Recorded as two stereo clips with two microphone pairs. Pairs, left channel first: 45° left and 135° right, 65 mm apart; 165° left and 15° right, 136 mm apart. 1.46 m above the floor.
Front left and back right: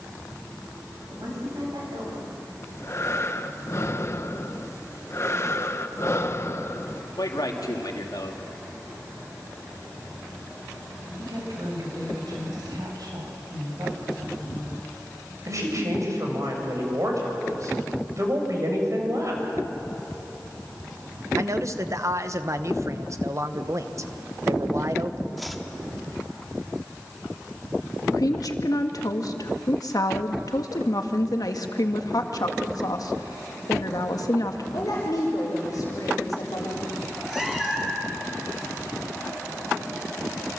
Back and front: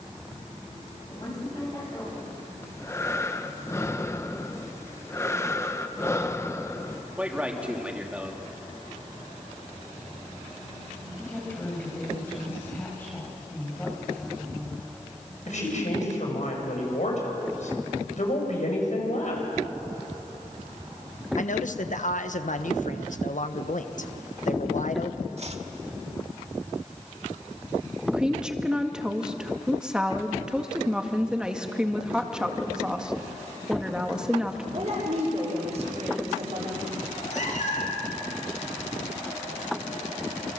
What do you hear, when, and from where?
1.1 s a woman speaking: 135° right, 10 m; by 2.4 s 130° right, 11 m
2.6 s breathing: 95° left, 1.0 m
7.2 s a man speaking: 65° left, 3 m
11.2 s a woman speaking: 120° right, 7.5 m
15.5 s a woman speaking: 170° right, 6.5 m
21.4 s a man speaking: 170° right, 1.2 m
25.4 s chopping: 45° right, 1.6 m
28.1 s a woman speaking: 70° left, 1.8 m
34.7 s a woman speaking: 20° left, 4 m
37.0 s a cat meowing: 145° left, 6.5 m